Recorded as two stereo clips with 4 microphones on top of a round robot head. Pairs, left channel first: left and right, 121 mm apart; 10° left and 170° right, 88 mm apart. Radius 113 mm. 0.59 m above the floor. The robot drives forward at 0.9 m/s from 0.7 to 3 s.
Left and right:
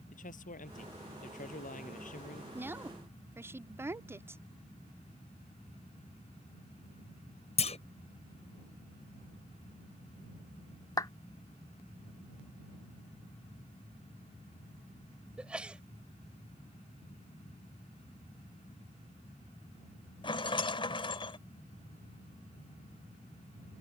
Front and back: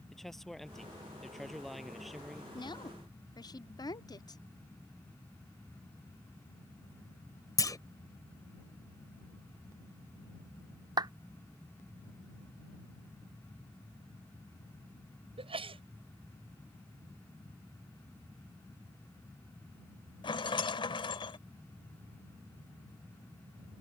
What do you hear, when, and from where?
0.1 s a man speaking: 95° left; by 2.4 s 100° left
2.5 s a woman speaking: 20° right; by 4.4 s 25° right
7.6 s a clunk: 60° left
11.0 s a clap: 150° left
15.4 s a sneeze: 170° right
20.2 s a rattle: 40° left